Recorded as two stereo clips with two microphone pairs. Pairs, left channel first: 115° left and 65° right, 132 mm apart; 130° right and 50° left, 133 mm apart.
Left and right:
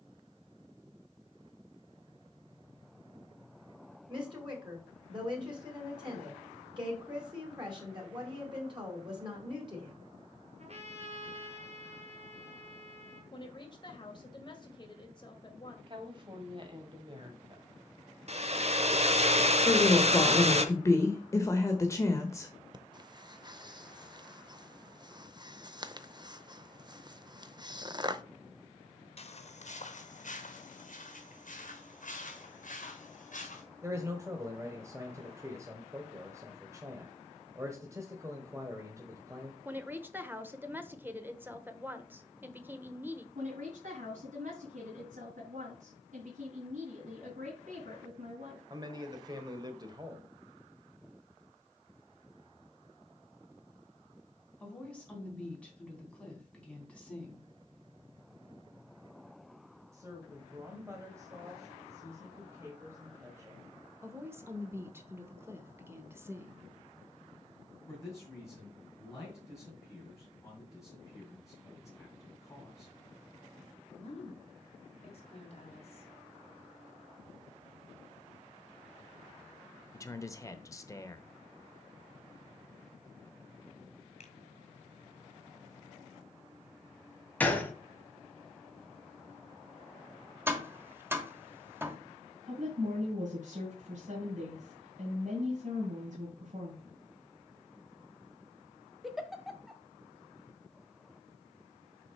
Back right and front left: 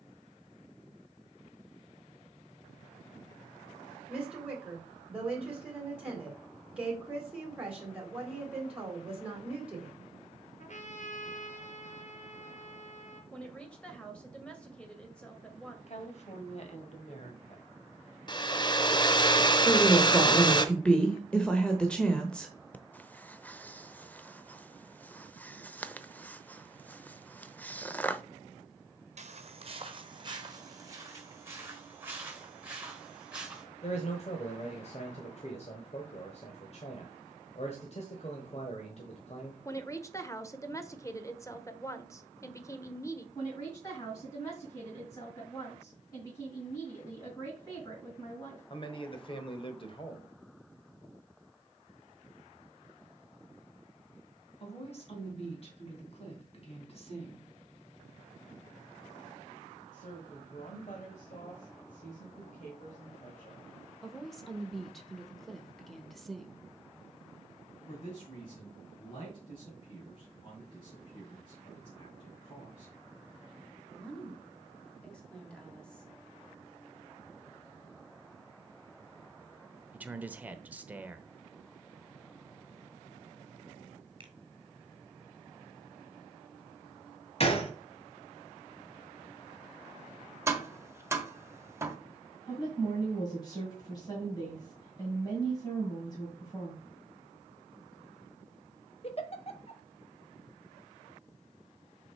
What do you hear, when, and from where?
4.1 s a woman speaking: 30° right, 2.0 m
10.6 s a trumpet: 105° right, 1.4 m
13.3 s a woman speaking: 150° left, 1.9 m
15.9 s a woman speaking: 110° right, 1.8 m
18.3 s a hair dryer: 85° right, 0.6 m
19.6 s a woman speaking: 155° left, 1.2 m
22.7 s breathing: 65° right, 0.6 m
29.2 s footsteps: 80° left, 1.0 m; by 33.6 s 130° left, 3 m
33.8 s a man speaking: 130° right, 1.2 m
39.6 s a woman speaking: 120° right, 0.8 m
43.4 s a woman speaking: 70° right, 2.5 m
48.7 s a man speaking: 110° right, 1.2 m
54.6 s a woman speaking: 165° right, 3.5 m
59.9 s a woman speaking: 135° right, 1.6 m
64.0 s a woman speaking: 45° right, 1.0 m
67.9 s a man speaking: straight behind, 2.5 m
73.9 s a woman speaking: 150° left, 3 m
79.9 s a man speaking: 110° left, 0.9 m
84.2 s a finger snap: 95° left, 1.5 m
87.4 s a gunshot: 170° right, 1.3 m
90.5 s tapping: 5° right, 1.1 m
92.5 s a woman speaking: 75° right, 2.5 m
99.0 s a giggle: 155° right, 1.1 m